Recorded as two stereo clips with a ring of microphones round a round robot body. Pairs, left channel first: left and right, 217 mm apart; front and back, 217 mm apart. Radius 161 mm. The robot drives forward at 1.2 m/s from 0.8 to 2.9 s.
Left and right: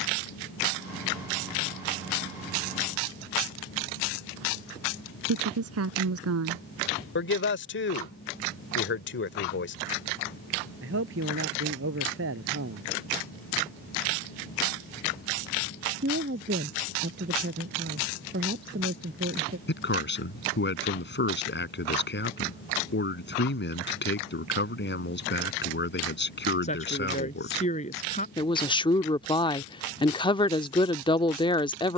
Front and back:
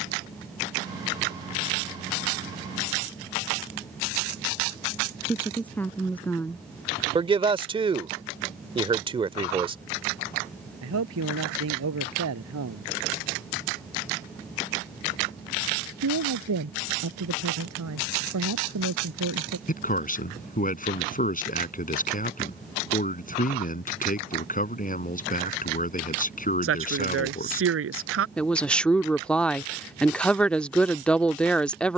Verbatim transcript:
He took his hat and was gone. Forgive us too, we heard two or three voices. I hope you are not being overfed at home. Here has been, up to the present time, perhaps the most important thing. Kit Carson, who had from the first acted as captain, ordered three men to take the recovered animals back to where they had secured their saddle horses. It was a shrewd reply, and covered as good a double dare as ever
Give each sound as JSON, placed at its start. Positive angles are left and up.
{"t": 5.3, "sound": "a woman speaking", "azimuth_deg": -85}
{"t": 7.2, "sound": "a man speaking", "azimuth_deg": 115}
{"t": 10.8, "sound": "a man speaking", "azimuth_deg": -140}
{"t": 16.0, "sound": "a woman speaking", "azimuth_deg": -150}
{"t": 19.7, "sound": "a man speaking", "azimuth_deg": 50}
{"t": 26.6, "sound": "a woman speaking", "azimuth_deg": 160}
{"t": 28.4, "sound": "a woman speaking", "azimuth_deg": 80}